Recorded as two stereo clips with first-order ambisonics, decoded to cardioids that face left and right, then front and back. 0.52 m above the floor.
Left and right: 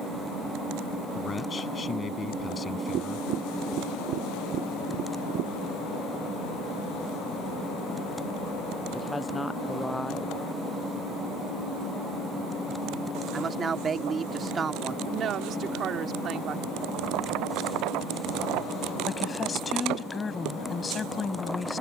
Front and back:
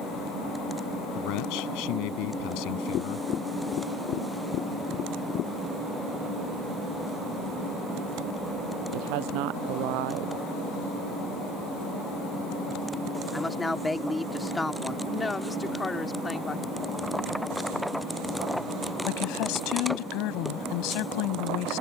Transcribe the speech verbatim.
Wretch, she may be passing fair. It has not arrived. I must now beg leave to stomp one. No, Mister Carter is playing by. Like a festooned girdle encircling the waist.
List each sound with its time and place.
1.1 s a man speaking: 20° left
2.9 s tapping: 45° right
8.9 s a woman speaking: 175° left
13.3 s a man speaking: 70° right
15.1 s a woman speaking: 70° right
19.1 s a woman speaking: 20° left